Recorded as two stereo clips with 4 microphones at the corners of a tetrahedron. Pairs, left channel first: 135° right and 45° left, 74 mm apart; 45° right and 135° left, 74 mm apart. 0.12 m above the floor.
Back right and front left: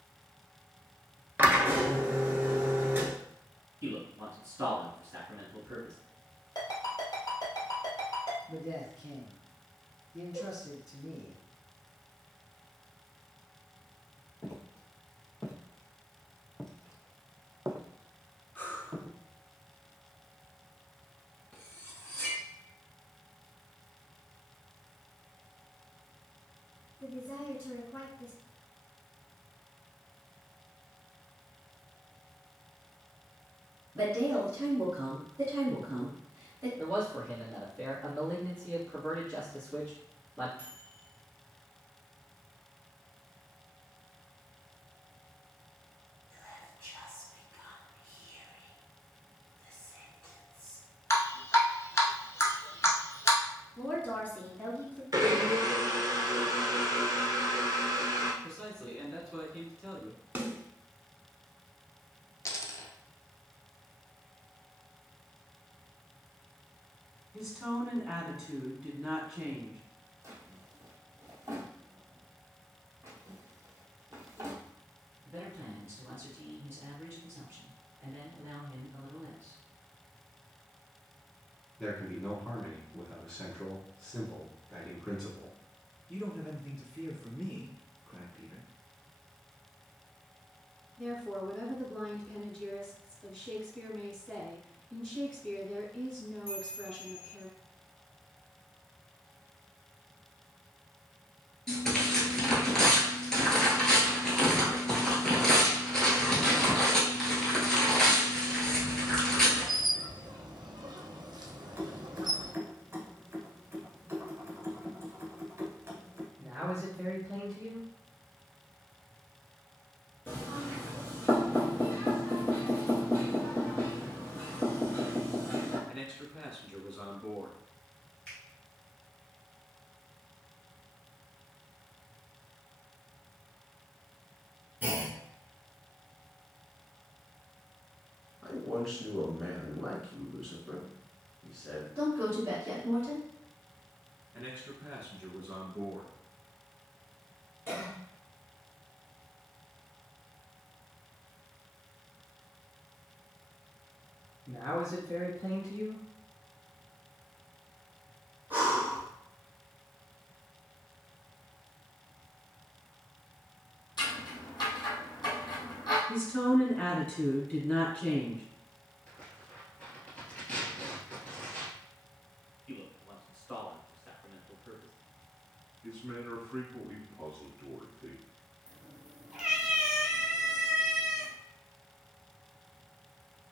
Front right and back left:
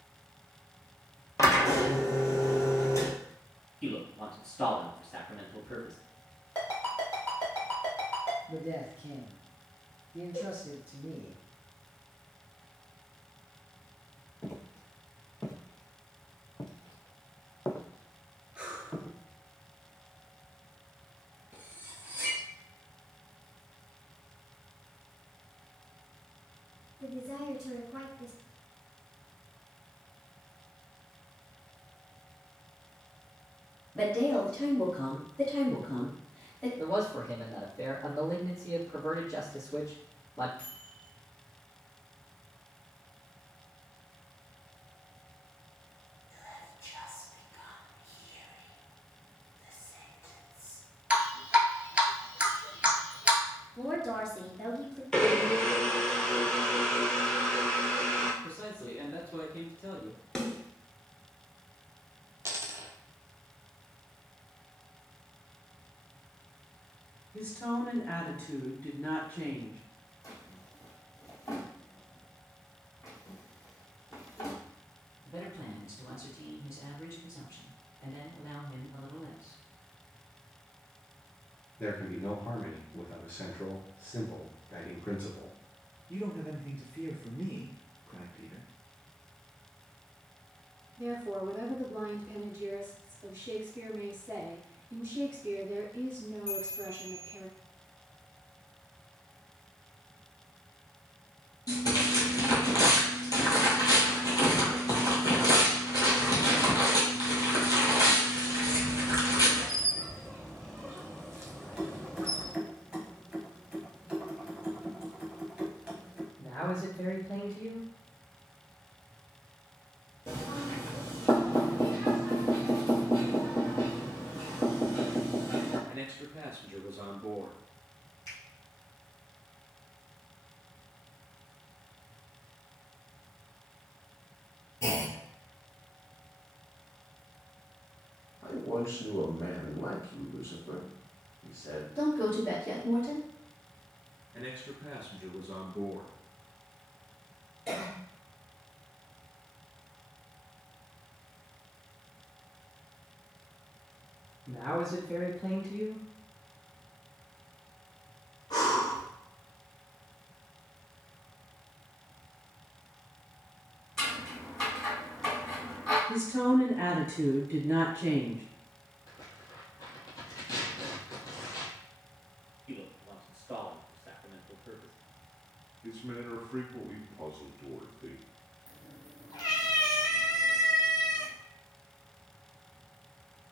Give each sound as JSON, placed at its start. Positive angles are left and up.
{"t": 1.4, "sound": "a drill", "azimuth_deg": -15, "distance_m": 0.8}
{"t": 3.8, "sound": "a man speaking", "azimuth_deg": 35, "distance_m": 1.4}
{"t": 6.5, "sound": "a ringtone", "azimuth_deg": -110, "distance_m": 1.5}
{"t": 8.5, "sound": "a man speaking", "azimuth_deg": 130, "distance_m": 1.6}
{"t": 10.3, "sound": "a cowbell", "azimuth_deg": -95, "distance_m": 2.0}
{"t": 14.4, "sound": "footsteps", "azimuth_deg": -100, "distance_m": 1.4}
{"t": 18.6, "sound": "breathing", "azimuth_deg": -170, "distance_m": 0.6}
{"t": 21.5, "sound": "cutlery clinking", "azimuth_deg": 180, "distance_m": 1.0}
{"t": 27.0, "sound": "a woman speaking", "azimuth_deg": -130, "distance_m": 1.3}
{"t": 34.0, "sound": "a woman speaking", "azimuth_deg": 20, "distance_m": 1.5}
{"t": 36.8, "sound": "a man speaking", "azimuth_deg": -65, "distance_m": 1.5}
{"t": 40.6, "sound": "a microwave", "azimuth_deg": -100, "distance_m": 1.1}
{"t": 46.3, "sound": "whispering", "azimuth_deg": -60, "distance_m": 1.7}
{"t": 51.1, "sound": "dripping", "azimuth_deg": -165, "distance_m": 0.7}
{"t": 53.8, "sound": "a woman speaking", "azimuth_deg": -115, "distance_m": 1.1}
{"t": 55.1, "sound": "a blender", "azimuth_deg": 30, "distance_m": 0.7}
{"t": 58.4, "sound": "a man speaking", "azimuth_deg": -55, "distance_m": 1.2}
{"t": 60.4, "sound": "a snare drum", "azimuth_deg": 25, "distance_m": 0.6}
{"t": 62.5, "sound": "a dropped coin", "azimuth_deg": -175, "distance_m": 0.5}
{"t": 67.3, "sound": "a woman speaking", "azimuth_deg": -25, "distance_m": 1.1}
{"t": 70.2, "sound": "a drawer", "azimuth_deg": -5, "distance_m": 1.2}
{"t": 75.2, "sound": "a man speaking", "azimuth_deg": -15, "distance_m": 1.7}
{"t": 81.8, "sound": "a man speaking", "azimuth_deg": -55, "distance_m": 1.3}
{"t": 86.1, "sound": "a man speaking", "azimuth_deg": -40, "distance_m": 1.5}
{"t": 91.0, "sound": "a woman speaking", "azimuth_deg": 165, "distance_m": 1.3}
{"t": 96.5, "sound": "a chime", "azimuth_deg": -10, "distance_m": 1.5}
{"t": 101.7, "sound": "tearing paper", "azimuth_deg": -50, "distance_m": 1.1}
{"t": 108.6, "sound": "a squeak", "azimuth_deg": 40, "distance_m": 0.7}
{"t": 111.8, "sound": "keys jangling", "azimuth_deg": 60, "distance_m": 1.0}
{"t": 116.4, "sound": "a man speaking", "azimuth_deg": -25, "distance_m": 1.8}
{"t": 120.3, "sound": "knocking", "azimuth_deg": -85, "distance_m": 1.4}
{"t": 125.9, "sound": "a man speaking", "azimuth_deg": 165, "distance_m": 1.1}
{"t": 128.3, "sound": "a finger snap", "azimuth_deg": -70, "distance_m": 1.8}
{"t": 134.8, "sound": "a clunk", "azimuth_deg": -15, "distance_m": 0.7}
{"t": 138.4, "sound": "a man speaking", "azimuth_deg": -50, "distance_m": 1.4}
{"t": 141.9, "sound": "a woman speaking", "azimuth_deg": -5, "distance_m": 1.4}
{"t": 144.3, "sound": "a man speaking", "azimuth_deg": 80, "distance_m": 1.2}
{"t": 147.7, "sound": "a cough", "azimuth_deg": -130, "distance_m": 1.6}
{"t": 154.5, "sound": "a man speaking", "azimuth_deg": -125, "distance_m": 1.9}
{"t": 158.5, "sound": "breathing", "azimuth_deg": -20, "distance_m": 0.9}
{"t": 164.0, "sound": "scissors", "azimuth_deg": -125, "distance_m": 1.5}
{"t": 166.1, "sound": "a woman speaking", "azimuth_deg": 170, "distance_m": 1.3}
{"t": 169.1, "sound": "tearing paper", "azimuth_deg": -65, "distance_m": 1.3}
{"t": 172.7, "sound": "a man speaking", "azimuth_deg": 175, "distance_m": 1.2}
{"t": 175.8, "sound": "a man speaking", "azimuth_deg": -175, "distance_m": 1.2}
{"t": 178.7, "sound": "a cat meowing", "azimuth_deg": -35, "distance_m": 0.8}